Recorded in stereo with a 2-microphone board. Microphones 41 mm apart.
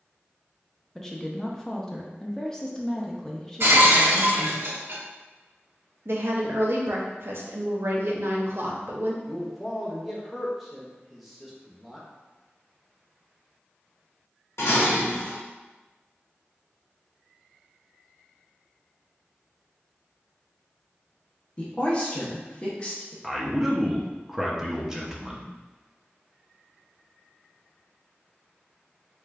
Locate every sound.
0.9 s a woman speaking: 15° left (ahead or behind), 0.6 m
3.6 s breaking glass: 65° right (ahead or behind), 0.7 m
6.0 s a woman speaking: 60° right (ahead or behind), 0.7 m
9.2 s a man speaking: centre (ahead or behind), 0.8 m
14.6 s dishes clattering: 75° left (ahead or behind), 1.1 m
21.6 s a woman speaking: 30° left (ahead or behind), 0.8 m
23.2 s a man speaking: 10° right (ahead or behind), 0.6 m